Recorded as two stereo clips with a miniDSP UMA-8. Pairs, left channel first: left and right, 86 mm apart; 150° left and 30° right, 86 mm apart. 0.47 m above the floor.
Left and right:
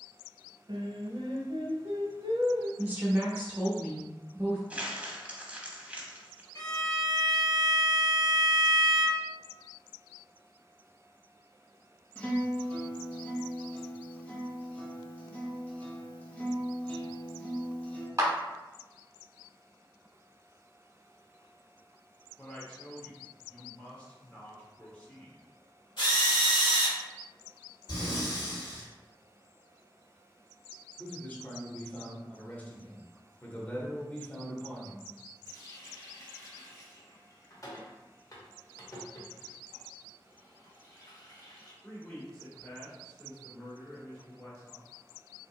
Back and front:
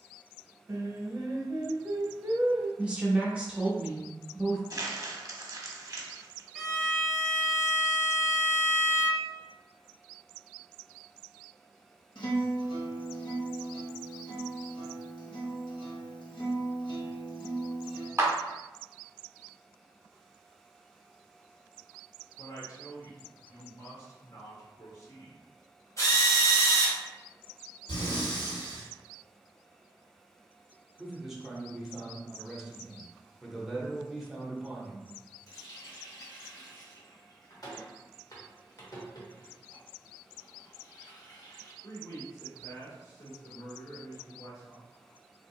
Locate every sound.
0.7 s singing: 80° right, 0.8 m
2.8 s a woman speaking: 85° right, 0.7 m
4.7 s crumpling: 25° right, 0.7 m
6.5 s a violin: 65° left, 1.5 m
12.2 s a guitar: 160° left, 0.8 m
18.2 s a clap: 70° right, 0.9 m
22.4 s a woman speaking: 155° left, 1.1 m
26.0 s a drill: 100° left, 1.4 m
27.9 s breathing: 130° left, 2.0 m
31.0 s a man speaking: 50° left, 0.8 m
35.5 s a running tap: 125° left, 1.0 m
41.8 s a man speaking: 170° left, 1.8 m